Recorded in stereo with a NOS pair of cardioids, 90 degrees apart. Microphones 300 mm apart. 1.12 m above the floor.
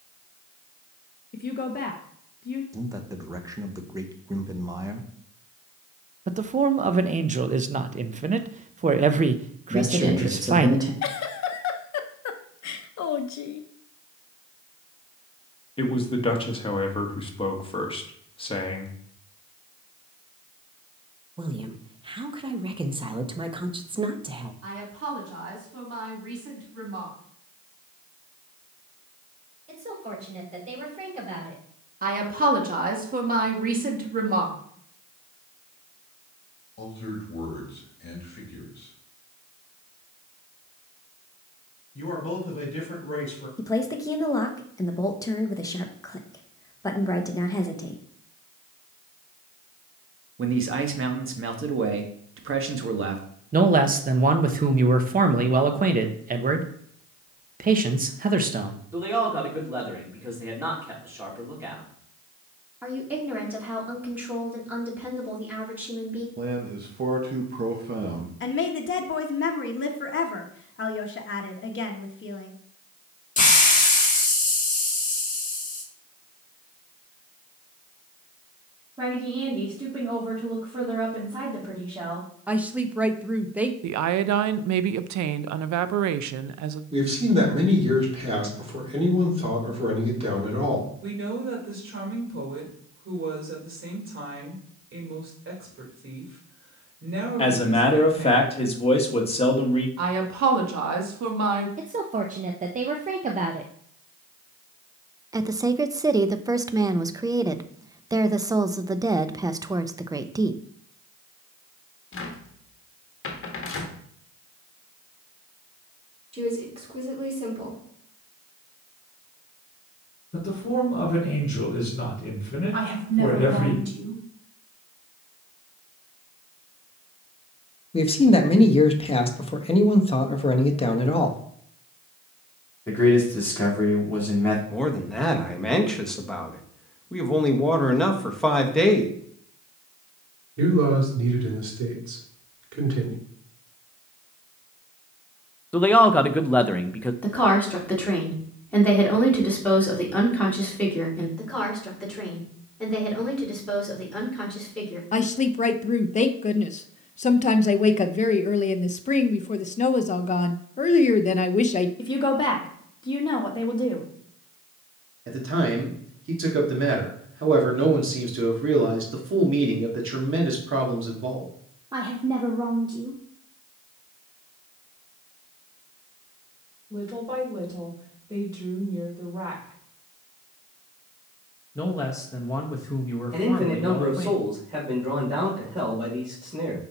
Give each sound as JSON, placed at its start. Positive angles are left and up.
{"t": 1.3, "sound": "a woman speaking", "azimuth_deg": 30, "distance_m": 0.8}
{"t": 2.7, "sound": "a man speaking", "azimuth_deg": -10, "distance_m": 1.1}
{"t": 6.3, "sound": "a man speaking", "azimuth_deg": -25, "distance_m": 0.6}
{"t": 9.7, "sound": "a man speaking", "azimuth_deg": -15, "distance_m": 1.9}
{"t": 11.0, "sound": "a giggle", "azimuth_deg": 60, "distance_m": 0.7}
{"t": 15.8, "sound": "a man speaking", "azimuth_deg": 20, "distance_m": 1.4}
{"t": 21.4, "sound": "a woman speaking", "azimuth_deg": -15, "distance_m": 1.0}
{"t": 24.6, "sound": "a woman speaking", "azimuth_deg": -50, "distance_m": 3.0}
{"t": 29.7, "sound": "a woman speaking", "azimuth_deg": -20, "distance_m": 4.0}
{"t": 32.0, "sound": "a woman speaking", "azimuth_deg": -30, "distance_m": 1.7}
{"t": 36.8, "sound": "a man speaking", "azimuth_deg": 35, "distance_m": 2.0}
{"t": 42.0, "sound": "a man speaking", "azimuth_deg": 20, "distance_m": 3.5}
{"t": 43.6, "sound": "a woman speaking", "azimuth_deg": 10, "distance_m": 1.0}
{"t": 50.4, "sound": "a man speaking", "azimuth_deg": -45, "distance_m": 1.4}
{"t": 53.5, "sound": "a man speaking", "azimuth_deg": -30, "distance_m": 0.9}
{"t": 58.9, "sound": "a man speaking", "azimuth_deg": -10, "distance_m": 3.5}
{"t": 62.8, "sound": "a woman speaking", "azimuth_deg": -5, "distance_m": 2.5}
{"t": 66.4, "sound": "a man speaking", "azimuth_deg": -35, "distance_m": 1.3}
{"t": 68.4, "sound": "a woman speaking", "azimuth_deg": 40, "distance_m": 1.1}
{"t": 73.4, "sound": "a hiss", "azimuth_deg": 25, "distance_m": 1.6}
{"t": 79.0, "sound": "a woman speaking", "azimuth_deg": -15, "distance_m": 3.0}
{"t": 82.5, "sound": "a woman speaking", "azimuth_deg": -5, "distance_m": 0.9}
{"t": 83.8, "sound": "a woman speaking", "azimuth_deg": -65, "distance_m": 0.6}
{"t": 86.9, "sound": "a man speaking", "azimuth_deg": -20, "distance_m": 3.5}
{"t": 91.0, "sound": "a woman speaking", "azimuth_deg": -45, "distance_m": 3.0}
{"t": 97.4, "sound": "a man speaking", "azimuth_deg": 20, "distance_m": 1.6}
{"t": 100.0, "sound": "a woman speaking", "azimuth_deg": -60, "distance_m": 1.6}
{"t": 101.8, "sound": "a woman speaking", "azimuth_deg": -25, "distance_m": 0.6}
{"t": 105.3, "sound": "a woman speaking", "azimuth_deg": -10, "distance_m": 0.6}
{"t": 112.1, "sound": "a cupboard door", "azimuth_deg": 45, "distance_m": 1.3}
{"t": 116.3, "sound": "a woman speaking", "azimuth_deg": -20, "distance_m": 4.0}
{"t": 120.3, "sound": "a man speaking", "azimuth_deg": 25, "distance_m": 3.5}
{"t": 122.7, "sound": "a woman speaking", "azimuth_deg": -40, "distance_m": 3.5}
{"t": 127.9, "sound": "a man speaking", "azimuth_deg": 20, "distance_m": 1.1}
{"t": 132.9, "sound": "a man speaking", "azimuth_deg": 5, "distance_m": 3.5}
{"t": 134.7, "sound": "a man speaking", "azimuth_deg": 0, "distance_m": 1.3}
{"t": 140.6, "sound": "a man speaking", "azimuth_deg": -70, "distance_m": 2.5}
{"t": 145.7, "sound": "a man speaking", "azimuth_deg": 5, "distance_m": 0.7}
{"t": 147.2, "sound": "a woman speaking", "azimuth_deg": 5, "distance_m": 2.0}
{"t": 151.4, "sound": "a woman speaking", "azimuth_deg": 0, "distance_m": 4.0}
{"t": 155.1, "sound": "a woman speaking", "azimuth_deg": 25, "distance_m": 0.5}
{"t": 162.0, "sound": "a woman speaking", "azimuth_deg": 15, "distance_m": 1.8}
{"t": 165.3, "sound": "a man speaking", "azimuth_deg": -45, "distance_m": 2.0}
{"t": 171.9, "sound": "a woman speaking", "azimuth_deg": -15, "distance_m": 1.0}
{"t": 176.9, "sound": "a woman speaking", "azimuth_deg": -10, "distance_m": 4.0}
{"t": 181.8, "sound": "a man speaking", "azimuth_deg": 10, "distance_m": 1.0}
{"t": 183.3, "sound": "a man speaking", "azimuth_deg": -25, "distance_m": 3.5}